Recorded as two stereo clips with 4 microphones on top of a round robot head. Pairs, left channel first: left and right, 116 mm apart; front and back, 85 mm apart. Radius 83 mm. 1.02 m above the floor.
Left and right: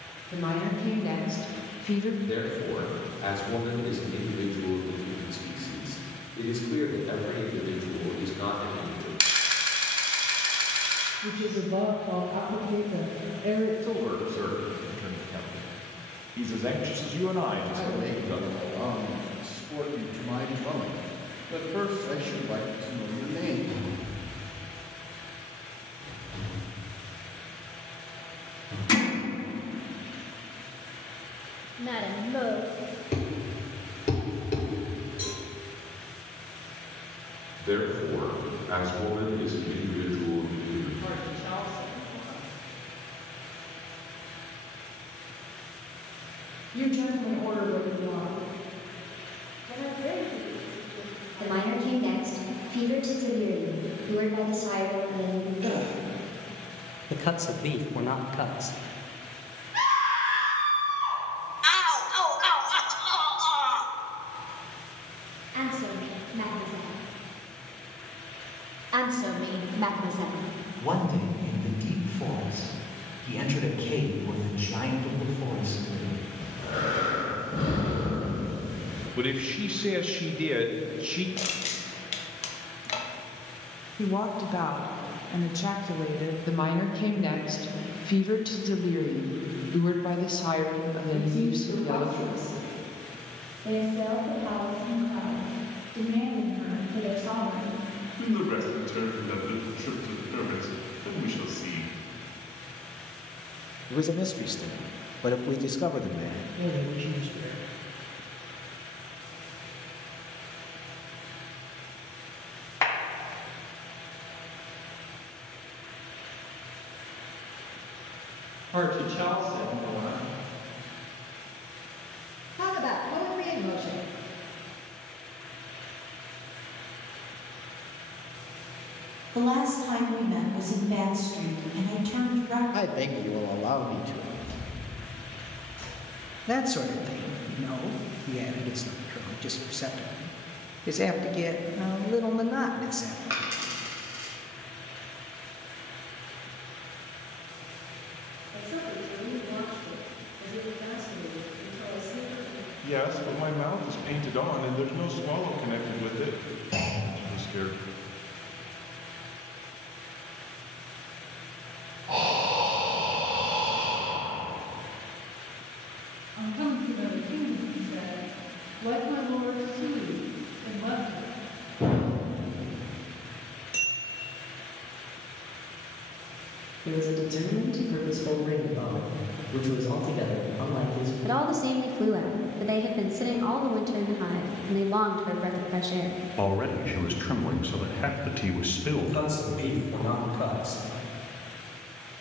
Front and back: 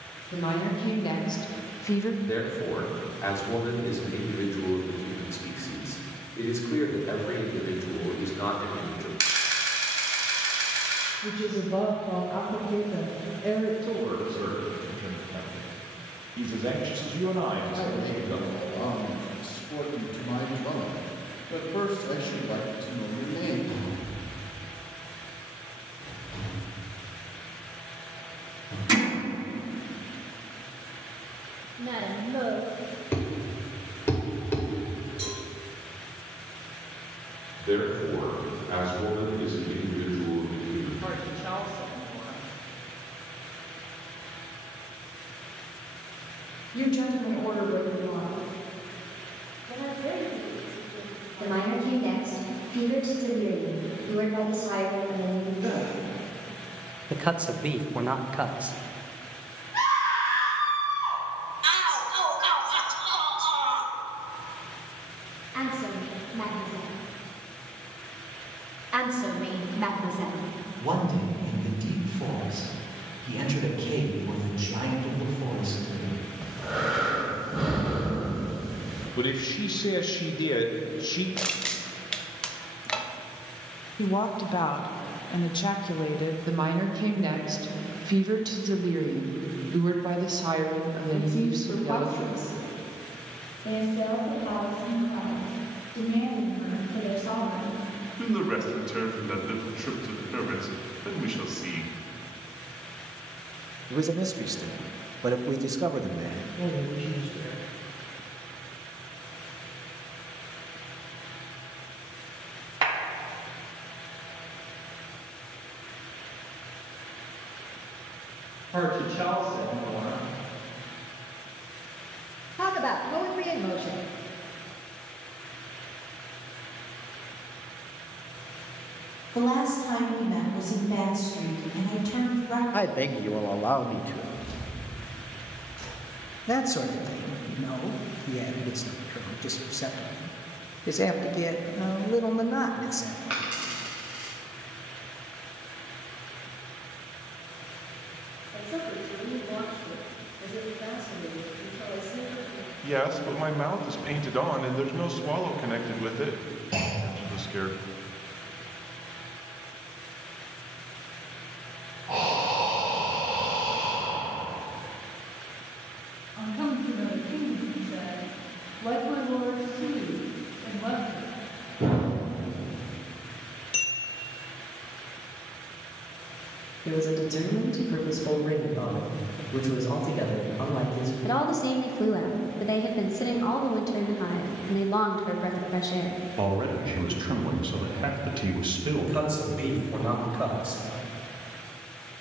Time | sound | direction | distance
0.3 | a woman speaking | 15° left | 1.3 m
2.2 | a man speaking | 50° left | 1.6 m
9.2 | a camera shutter | 130° right | 1.3 m
11.2 | a woman speaking | 80° right | 0.7 m
13.8 | a man speaking | 155° right | 1.0 m
17.7 | a man speaking | 10° right | 1.1 m
23.7 | a cupboard door | 45° right | 3 m
28.9 | hammering | 145° left | 2.0 m
31.8 | a woman speaking | 165° left | 0.7 m
33.1 | a thud | 55° left | 1.0 m
35.2 | a cowbell | 165° right | 3 m
37.6 | a man speaking | 150° right | 3 m
41.0 | a woman speaking | 100° left | 1.3 m
46.7 | a woman speaking | 30° left | 1.8 m
49.7 | a woman speaking | 165° left | 2 m
51.4 | a woman speaking | 130° right | 2 m
55.6 | a gasp | 125° right | 0.9 m
57.1 | a man speaking | 105° left | 0.7 m
59.7 | a scream | 65° right | 2.5 m
61.6 | a shout | 175° left | 0.9 m
65.5 | a woman speaking | 95° right | 1.0 m
68.9 | a woman speaking | 110° right | 0.9 m
70.8 | a man speaking | 160° left | 1.8 m
76.4 | breathing | 95° left | 2.0 m
79.2 | a man speaking | 10° right | 0.6 m
81.4 | crushing | 80° left | 0.8 m
84.0 | a woman speaking | 30° left | 0.5 m
86.5 | a woman speaking | 140° left | 0.9 m
91.1 | a woman speaking | 50° left | 1.0 m
93.6 | a woman speaking | 20° right | 1.9 m
98.2 | a man speaking | 95° left | 1.5 m
103.9 | a man speaking | 140° left | 0.6 m
106.6 | a man speaking | 100° right | 0.6 m
112.8 | a clap | 155° left | 2 m
118.7 | a woman speaking | 115° right | 1.4 m
122.6 | a woman speaking | 75° left | 0.7 m
129.3 | a woman speaking | 50° right | 1.7 m
132.7 | a man speaking | 70° left | 0.5 m
134.4 | keys jangling | 165° left | 2 m
136.5 | a man speaking | 10° left | 0.7 m
143.3 | a dropped coin | 120° right | 0.8 m
148.5 | a woman speaking | 105° right | 2 m
152.8 | a man speaking | 95° left | 0.8 m
156.7 | a clunk | 145° left | 3 m
162.1 | breathing | 125° right | 1.4 m
166.4 | a woman speaking | 90° right | 1.5 m
171.8 | a thud | 165° right | 2 m
173.7 | a bell | 15° right | 1.2 m
176.8 | a man speaking | 40° left | 1.3 m
181.2 | a woman speaking | 35° right | 0.7 m
186.4 | a man speaking | 165° left | 1.0 m
189.0 | a man speaking | 110° left | 2.5 m